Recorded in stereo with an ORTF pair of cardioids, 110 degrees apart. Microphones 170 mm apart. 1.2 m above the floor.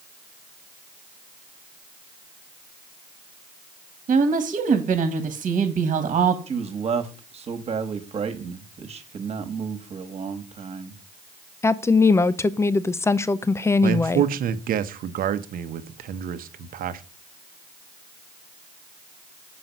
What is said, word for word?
Now, unless you have been under the sea and beheld all. She was left so badly frightened that she could not move for a long time. Captain Nemo took me to the central companionway. My unfortunate guest regards me with the tenderest compassion.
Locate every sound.
4.1 s a woman speaking: 50° right, 1.5 m
6.5 s a man speaking: 40° right, 1.6 m
11.6 s a woman speaking: 15° left, 0.6 m
13.8 s a man speaking: 55° right, 1.1 m